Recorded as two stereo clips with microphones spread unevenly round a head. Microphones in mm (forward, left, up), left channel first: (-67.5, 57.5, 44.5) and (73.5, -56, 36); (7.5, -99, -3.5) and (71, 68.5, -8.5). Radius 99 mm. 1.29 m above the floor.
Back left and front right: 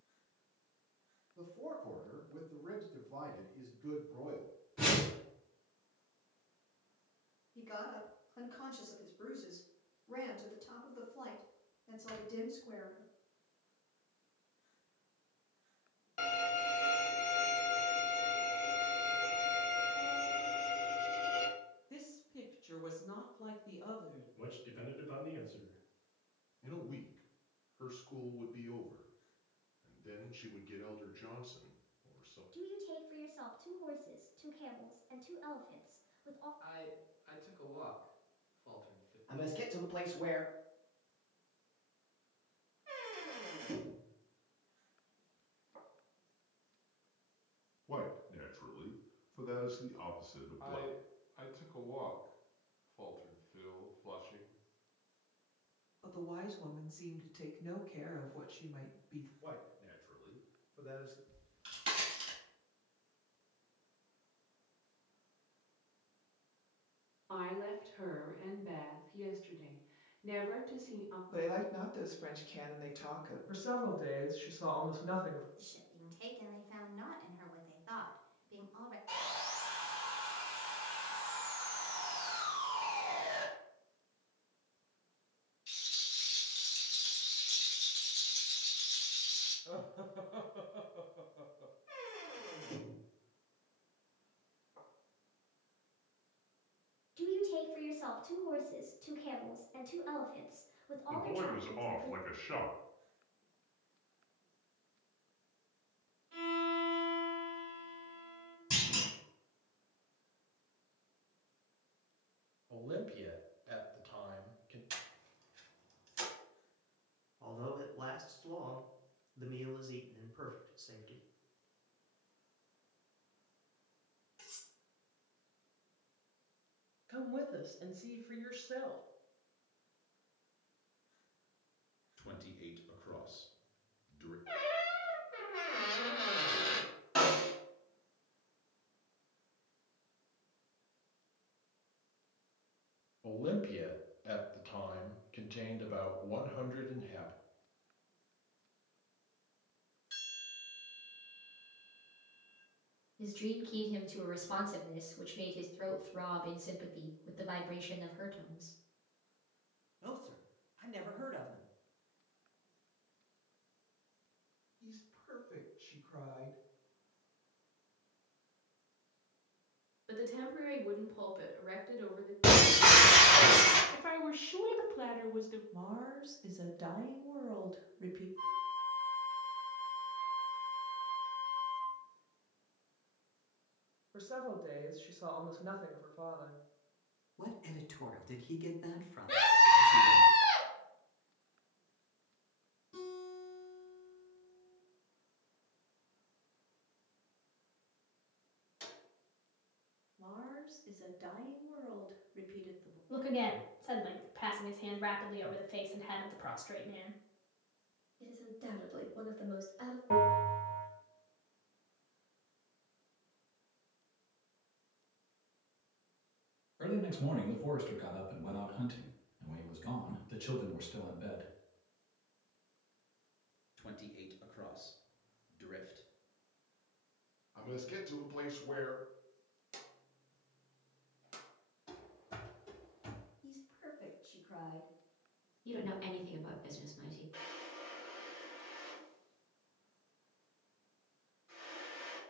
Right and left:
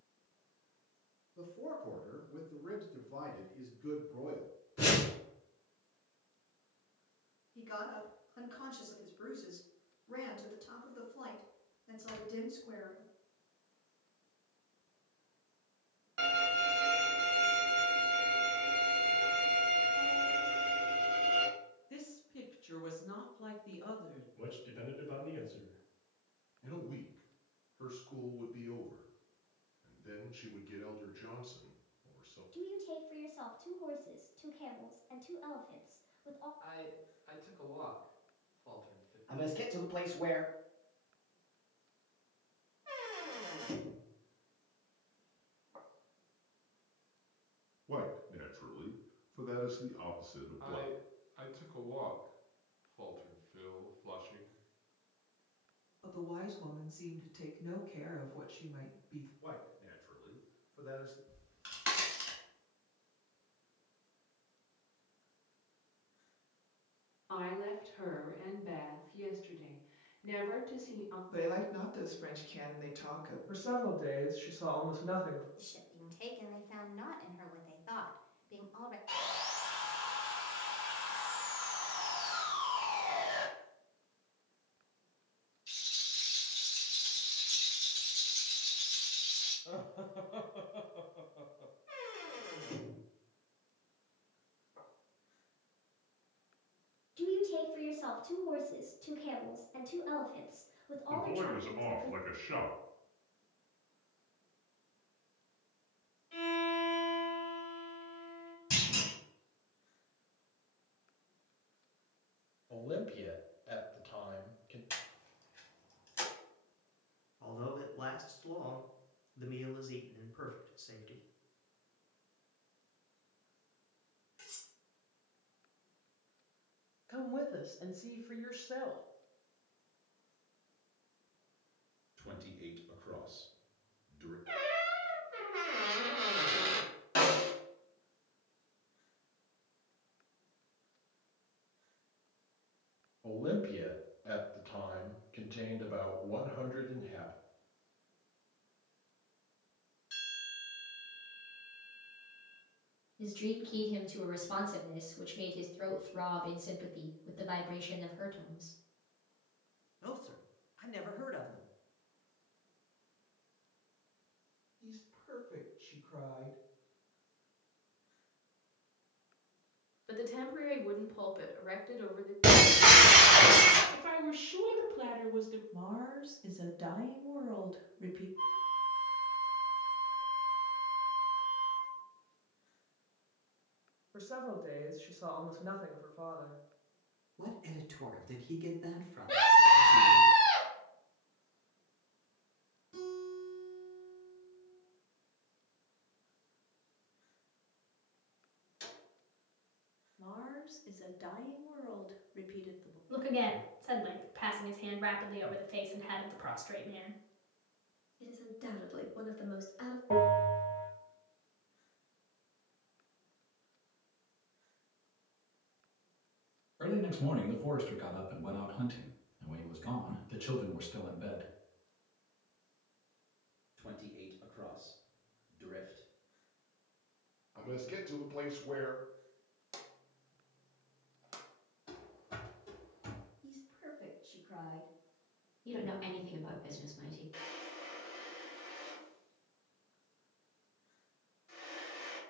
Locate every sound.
1.4 s a man speaking: 110° right, 1.1 m
4.8 s a whoosh: 130° right, 1.6 m
7.5 s a woman speaking: 145° right, 1.1 m
12.1 s snoring: 55° right, 0.9 m
16.2 s a violin: 95° left, 0.6 m
21.9 s a woman speaking: 145° right, 0.7 m
24.4 s a man speaking: 175° left, 1.1 m
26.6 s a man speaking: 150° right, 1.2 m
32.5 s a woman speaking: 55° right, 1.0 m
36.6 s a man speaking: 175° left, 1.2 m
39.3 s a man speaking: 155° right, 1.4 m
42.9 s a squeak: 10° left, 0.7 m
47.9 s a man speaking: 75° left, 0.9 m
50.6 s a man speaking: 65° left, 0.7 m
56.0 s a woman speaking: 155° right, 1.5 m
59.4 s a man speaking: 120° right, 1.1 m
61.3 s a crack: 5° right, 1.2 m
67.3 s a woman speaking: 110° right, 1.0 m
71.3 s a woman speaking: 150° right, 0.7 m
73.5 s a woman speaking: 150° left, 1.1 m
75.6 s a woman speaking: 65° right, 0.7 m
79.1 s sawing: 145° right, 1.3 m
85.7 s a rattle: 175° left, 0.9 m
89.7 s laughter: 60° right, 1.0 m
91.9 s a squeak: 165° right, 1.2 m
97.2 s a woman speaking: 170° right, 1.3 m
101.1 s a man speaking: 55° left, 0.7 m
106.3 s a violin: 65° right, 1.1 m
108.7 s a clunk: 150° right, 1.9 m
112.7 s a man speaking: 55° right, 0.7 m
114.9 s breathing: 35° right, 0.7 m
117.4 s a man speaking: 105° right, 0.8 m
124.4 s cutlery clinking: 150° right, 1.6 m
127.1 s a woman speaking: 35° right, 0.7 m
132.2 s a man speaking: 115° left, 0.6 m
134.5 s a squeak: 80° left, 0.8 m
137.2 s a snare drum: 135° right, 1.1 m
143.2 s a man speaking: 175° left, 0.5 m
150.1 s a bell: 145° right, 1.8 m
153.2 s a woman speaking: 165° right, 1.1 m
160.0 s a man speaking: 95° right, 0.6 m
164.8 s a woman speaking: straight behind, 1.5 m
170.1 s a woman speaking: 75° right, 0.8 m
172.4 s breaking glass: 70° left, 1.1 m
173.9 s a woman speaking: 70° left, 0.5 m
175.7 s a woman speaking: 20° left, 0.6 m
178.4 s a flute: straight behind, 1.1 m
184.1 s a woman speaking: 10° left, 0.5 m
187.4 s a man speaking: 115° left, 0.6 m
189.3 s a scream: straight behind, 1.0 m
192.9 s a guitar: 105° left, 1.2 m
198.8 s a drawer: 140° right, 1.9 m
200.2 s a woman speaking: 85° right, 0.7 m
203.1 s a woman speaking: 75° left, 0.8 m
208.2 s a woman speaking: 110° right, 1.0 m
210.1 s a bell: 175° right, 0.8 m
216.8 s a man speaking: 175° right, 1.6 m
223.8 s a man speaking: 145° left, 0.6 m
227.6 s a man speaking: 155° left, 0.9 m
229.7 s a drawer: 5° left, 0.6 m
231.9 s running footsteps: 165° right, 1.7 m; by 233.3 s 100° right, 1.3 m
233.4 s a woman speaking: 140° left, 0.9 m
235.7 s a woman speaking: 170° left, 1.2 m
237.3 s a drawer: 115° right, 1.2 m